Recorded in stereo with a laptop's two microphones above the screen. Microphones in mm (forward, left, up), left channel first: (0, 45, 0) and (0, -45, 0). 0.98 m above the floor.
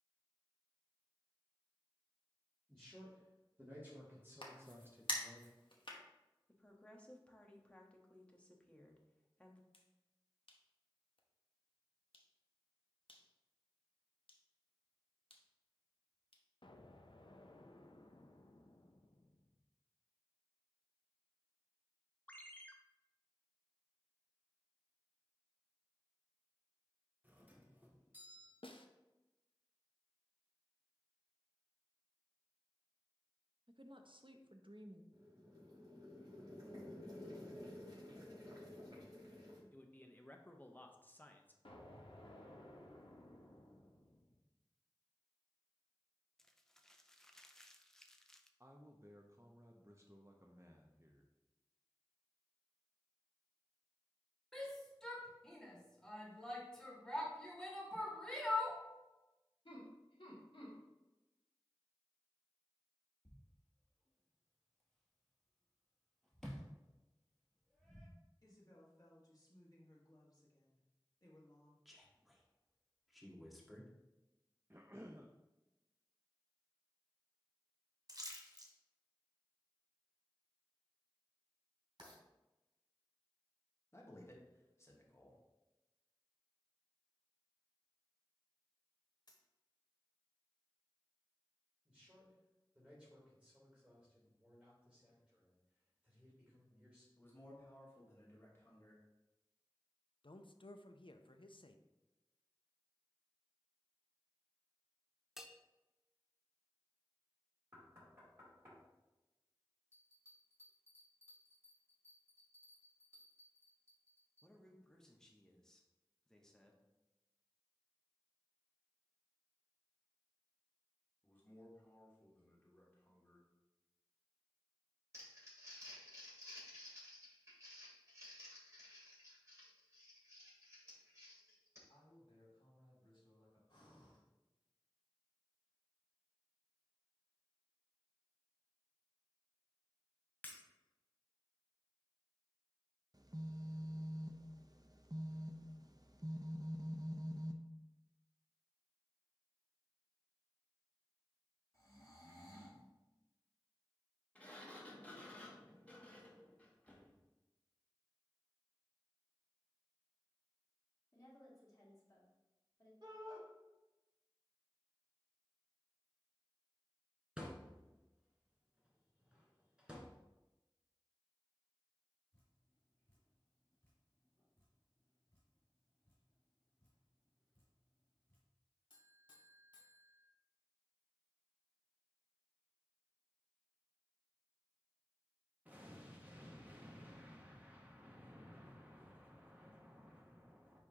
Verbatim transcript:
In short, the night's work had so exhausted the The Progressive Party practically disappeared, and I could not sleep for dreaming. It would be an irreparable loss to science. I will bear Comrade Bristow like a man here. Mister Penis, I'd like to wrap you in a burrito! Hmm, hmm, hmm. Isabel fell to smoothing her gloves again. They were long. Gently, she whispered. I believe it, said Nicole. In short, the night's work had so exhausted and worn out the saboteur that he had become near. It was more powerful than a direct hunger. Don't stir from here, for his sake. What a rude person she is, they said. It was more powerful than a direct hunger. I will bear Comrade Bristow like a... Benevolence attends both, but it...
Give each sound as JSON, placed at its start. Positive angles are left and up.
{"t": 2.7, "sound": "a man speaking", "side_deg": -20, "distance_m": 3.0}
{"t": 4.4, "sound": "a crack", "side_deg": 65, "distance_m": 1.1}
{"t": 6.5, "sound": "a woman speaking", "side_deg": 15, "distance_m": 1.2}
{"t": 9.7, "sound": "a finger snap", "side_deg": 85, "distance_m": 0.8}
{"t": 16.6, "sound": "an explosion", "side_deg": 65, "distance_m": 0.5}
{"t": 22.3, "sound": "a ringtone", "side_deg": 20, "distance_m": 0.6}
{"t": 27.2, "sound": "a doorbell", "side_deg": -20, "distance_m": 0.9}
{"t": 28.6, "sound": "a snare drum", "side_deg": 75, "distance_m": 0.6}
{"t": 33.7, "sound": "a woman speaking", "side_deg": -70, "distance_m": 0.6}
{"t": 35.1, "sound": "boiling", "side_deg": -45, "distance_m": 3.5}
{"t": 39.7, "sound": "a man speaking", "side_deg": 20, "distance_m": 0.6}
{"t": 41.6, "sound": "an explosion", "side_deg": 75, "distance_m": 1.0}
{"t": 46.4, "sound": "crumpling", "side_deg": 5, "distance_m": 0.5}
{"t": 48.6, "sound": "a man speaking", "side_deg": -35, "distance_m": 0.6}
{"t": 54.5, "sound": "a shout", "side_deg": 5, "distance_m": 2.5}
{"t": 59.6, "sound": "laughter", "side_deg": 80, "distance_m": 3.0}
{"t": 63.2, "sound": "a thud", "side_deg": 5, "distance_m": 2.0}
{"t": 68.4, "sound": "a woman speaking", "side_deg": 45, "distance_m": 1.5}
{"t": 71.8, "sound": "a man speaking", "side_deg": 0, "distance_m": 1.7}
{"t": 74.7, "sound": "a cough", "side_deg": -25, "distance_m": 0.5}
{"t": 78.1, "sound": "a splash", "side_deg": -45, "distance_m": 1.2}
{"t": 82.0, "sound": "writing", "side_deg": -60, "distance_m": 3.0}
{"t": 83.9, "sound": "a man speaking", "side_deg": 30, "distance_m": 1.4}
{"t": 89.3, "sound": "a dropped coin", "side_deg": 50, "distance_m": 0.9}
{"t": 91.8, "sound": "a man speaking", "side_deg": -10, "distance_m": 3.0}
{"t": 97.2, "sound": "a man speaking", "side_deg": 25, "distance_m": 1.3}
{"t": 100.2, "sound": "a man speaking", "side_deg": 70, "distance_m": 0.5}
{"t": 105.4, "sound": "a bell", "side_deg": -5, "distance_m": 0.7}
{"t": 107.7, "sound": "knocking", "side_deg": -30, "distance_m": 3.5}
{"t": 109.9, "sound": "a bell", "side_deg": -30, "distance_m": 2.5}
{"t": 114.4, "sound": "a man speaking", "side_deg": 5, "distance_m": 0.8}
{"t": 121.2, "sound": "a man speaking", "side_deg": 20, "distance_m": 1.2}
{"t": 125.1, "sound": "crumpling", "side_deg": -35, "distance_m": 3.5}
{"t": 131.9, "sound": "a man speaking", "side_deg": 80, "distance_m": 3.0}
{"t": 133.7, "sound": "breathing", "side_deg": 75, "distance_m": 3.0}
{"t": 140.4, "sound": "breaking glass", "side_deg": 20, "distance_m": 2.5}
{"t": 143.1, "sound": "a phone buzzing", "side_deg": -45, "distance_m": 0.5}
{"t": 151.7, "sound": "snoring", "side_deg": 35, "distance_m": 1.3}
{"t": 154.3, "sound": "a sliding door", "side_deg": 15, "distance_m": 0.8}
{"t": 161.1, "sound": "a woman speaking", "side_deg": 40, "distance_m": 1.8}
{"t": 163.0, "sound": "a shout", "side_deg": -45, "distance_m": 1.2}
{"t": 167.4, "sound": "a thud", "side_deg": -10, "distance_m": 1.8}
{"t": 172.3, "sound": "dripping", "side_deg": 30, "distance_m": 3.0}
{"t": 178.9, "sound": "a buzzer", "side_deg": 65, "distance_m": 1.8}
{"t": 185.7, "sound": "an explosion", "side_deg": -20, "distance_m": 1.1}